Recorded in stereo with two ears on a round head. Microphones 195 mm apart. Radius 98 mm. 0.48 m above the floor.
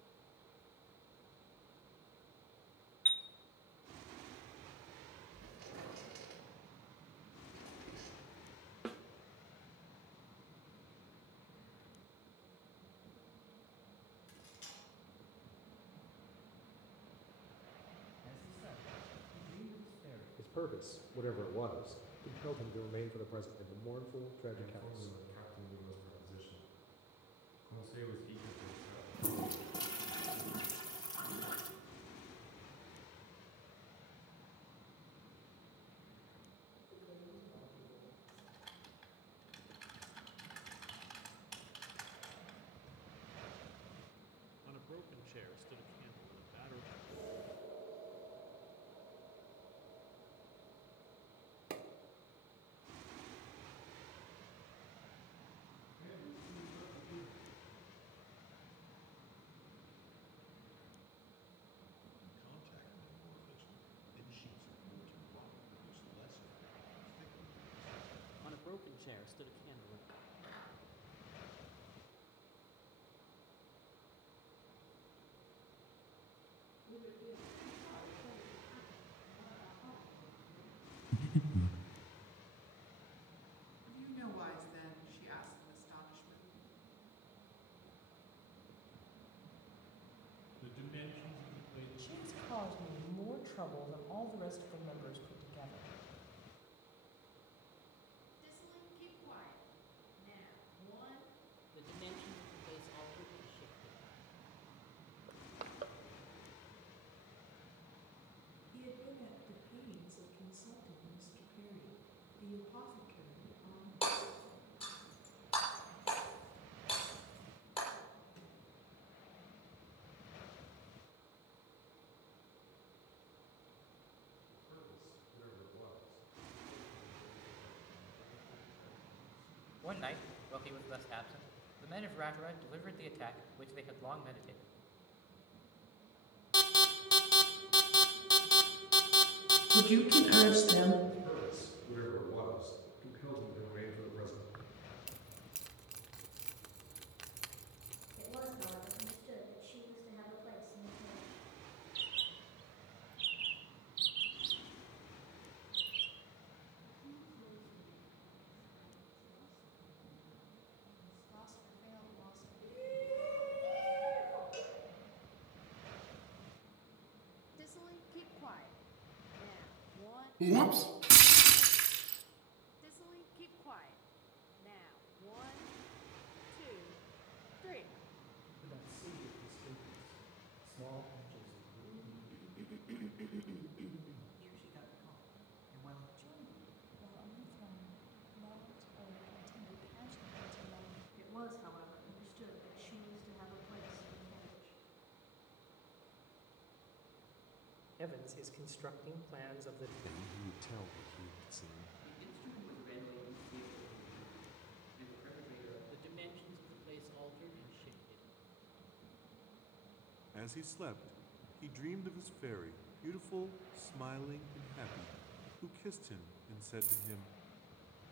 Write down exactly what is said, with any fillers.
His purpose, whatever it was, compelled him to remain for the present in the mournful, tragic house. Captain Nemo transition. Conseil was eager to accept. On a broken chair stood a candle in a battered On a broken chair stood a candle. Have you no wise then? She asked in astonishment. The dimensions of the plate. She has caused me more trouble than all the rest of the members put together. One night, while he was thus absent, the men of Ratura delivered the attack which they had long meditated. Would you can urge them? Purpose, whatever it was, compelled him to remain for the present. It was, however, understood that she was to have a place in the church. Whoops. Cicely, keep quiet. Now, one, two, three. That sea of distinctness, small patches of blue. Here she got the call, and while joining, while on the throne, loved or continued passionately to love. It was, however, understood that she was to have a place in the marriage. Evans is constructing plans of the... Then he would tell what he had seen. The instrument was readily conceivable, and the perpetrator of the dimensions of the place altered and shifted. As he slept, he dreamed of his fairy, beautiful, smiling, and happy, who kissed him and said to him,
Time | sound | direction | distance
3.0 | a chime | 5° left (ahead or behind) | 0.6 m
5.3 | a squeak | 45° right (ahead or behind) | 3.5 m
8.8 | a snare drum | centre (ahead or behind) | 0.8 m
14.3 | cutlery clinking | 55° left (ahead or behind) | 4 m
18.2 | a man speaking | 5° right (ahead or behind) | 2 m
20.4 | a man speaking | 25° left (ahead or behind) | 1.1 m
24.6 | a man speaking | 75° left (ahead or behind) | 3 m
29.1 | a toilet flushing | 20° left (ahead or behind) | 2.0 m
36.8 | a man speaking | 30° left (ahead or behind) | 9.5 m
38.3 | typing on a keyboard | centre (ahead or behind) | 2.5 m
44.6 | a man speaking | 40° right (ahead or behind) | 1.2 m
47.1 | an explosion | 25° right (ahead or behind) | 9 m
51.7 | a pop | 40° right (ahead or behind) | 1.3 m
56.0 | a man speaking | 55° left (ahead or behind) | 5.5 m
62.2 | a man speaking | 40° left (ahead or behind) | 3 m
68.4 | a man speaking | 20° left (ahead or behind) | 0.9 m
70.1 | dishes clattering | 55° left (ahead or behind) | 4 m
76.9 | a woman speaking | 65° left (ahead or behind) | 5.5 m
81.1 | breathing | 60° left (ahead or behind) | 0.8 m
83.9 | a woman speaking | 65° left (ahead or behind) | 3.5 m
90.6 | a man speaking | 70° left (ahead or behind) | 7 m
92.0 | a woman speaking | 20° left (ahead or behind) | 2.5 m
98.4 | a woman speaking | 35° left (ahead or behind) | 5 m
101.7 | a man speaking | 25° left (ahead or behind) | 2 m
105.3 | crushing | 35° right (ahead or behind) | 1.1 m
108.7 | a woman speaking | 40° left (ahead or behind) | 6 m
114.0 | hammering | 25° left (ahead or behind) | 7 m
118.3 | a microwave | 70° left (ahead or behind) | 4.5 m
124.5 | a man speaking | 60° left (ahead or behind) | 3.5 m
129.8 | a man speaking | centre (ahead or behind) | 2 m
136.5 | an alarm | 20° left (ahead or behind) | 1.4 m
139.7 | a woman speaking | 75° left (ahead or behind) | 3.5 m
141.1 | a man speaking | 60° left (ahead or behind) | 7.5 m
144.5 | keys jangling | 5° right (ahead or behind) | 0.7 m
148.2 | a woman speaking | 10° right (ahead or behind) | 8.5 m
151.9 | a bird | 40° right (ahead or behind) | 0.7 m
156.8 | a woman speaking | 55° left (ahead or behind) | 4 m
161.3 | a woman speaking | 15° left (ahead or behind) | 3.5 m
162.6 | a shout | 65° left (ahead or behind) | 10 m
164.5 | a cowbell | 45° left (ahead or behind) | 6 m
167.6 | a woman speaking | 15° left (ahead or behind) | 1.0 m
170.4 | breaking glass | 65° right (ahead or behind) | 1.4 m
172.8 | a woman speaking | 10° left (ahead or behind) | 1.1 m
178.6 | a man speaking | 10° right (ahead or behind) | 2.5 m
182.3 | a cough | centre (ahead or behind) | 1.1 m
184.4 | a man speaking | 5° right (ahead or behind) | 4 m
186.2 | a woman speaking | 15° right (ahead or behind) | 2.5 m
191.2 | a woman speaking | 5° left (ahead or behind) | 4 m
198.0 | a man speaking | 15° right (ahead or behind) | 1.7 m
200.0 | a man speaking | 20° left (ahead or behind) | 0.7 m
202.0 | a man speaking | 55° left (ahead or behind) | 5.5 m
205.9 | a man speaking | 50° right (ahead or behind) | 1.8 m
210.3 | a man speaking | 10° right (ahead or behind) | 0.7 m
216.8 | a dropped coin | 45° right (ahead or behind) | 0.7 m